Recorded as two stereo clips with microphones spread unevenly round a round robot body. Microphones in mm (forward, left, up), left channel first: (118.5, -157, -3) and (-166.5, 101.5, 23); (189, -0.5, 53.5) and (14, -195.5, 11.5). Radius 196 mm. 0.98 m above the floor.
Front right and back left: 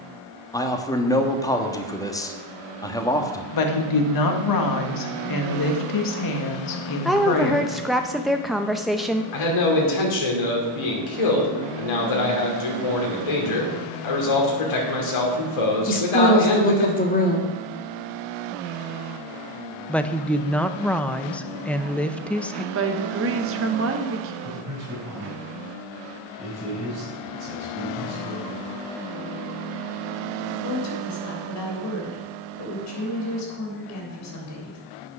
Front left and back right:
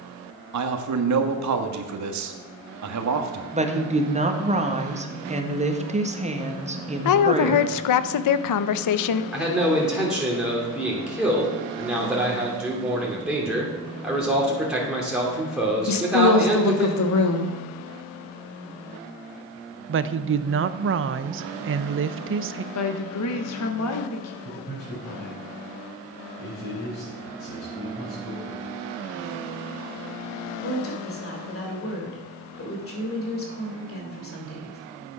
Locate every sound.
0.5 s a man speaking: 125° right, 1.3 m
3.5 s a woman speaking: 70° right, 1.7 m
7.0 s a woman speaking: 45° left, 0.5 m
9.3 s a man speaking: 45° right, 2.5 m
15.9 s a woman speaking: 30° left, 1.5 m
19.9 s a woman speaking: 125° right, 0.6 m
22.7 s a woman speaking: 80° left, 1.0 m
24.4 s a man speaking: 90° left, 5 m
30.6 s a woman speaking: 10° left, 3.5 m